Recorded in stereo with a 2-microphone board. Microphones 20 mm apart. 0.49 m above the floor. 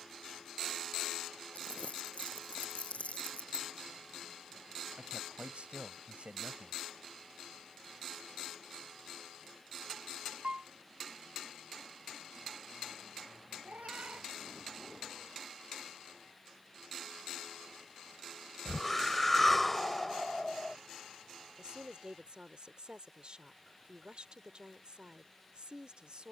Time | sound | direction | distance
1.6 | crumpling | 75° left (ahead or behind) | ?
3.5 | a bicycle bell | 25° left (ahead or behind) | ?
5.0 | a man speaking | 65° right (ahead or behind) | ?
10.4 | a piano | 55° right (ahead or behind) | ?
13.7 | a cat meowing | 85° right | ?
18.6 | a whoosh | 5° left (ahead or behind) | ?
21.6 | a woman speaking | 45° right (ahead or behind) | ?